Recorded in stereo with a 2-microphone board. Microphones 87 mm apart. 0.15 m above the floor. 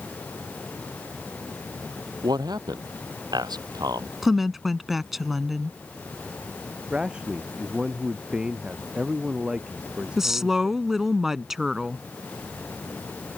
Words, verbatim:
What happened? Asked Tom. Clement went back to London. Rashleigh is one who would fain have everyone like him for his The slow little mud turtle.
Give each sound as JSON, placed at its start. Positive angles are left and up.
{"t": 2.2, "sound": "a man speaking", "side_deg": -55}
{"t": 4.2, "sound": "a woman speaking", "side_deg": 0}
{"t": 6.9, "sound": "a man speaking", "side_deg": -10}
{"t": 10.2, "sound": "a woman speaking", "side_deg": -5}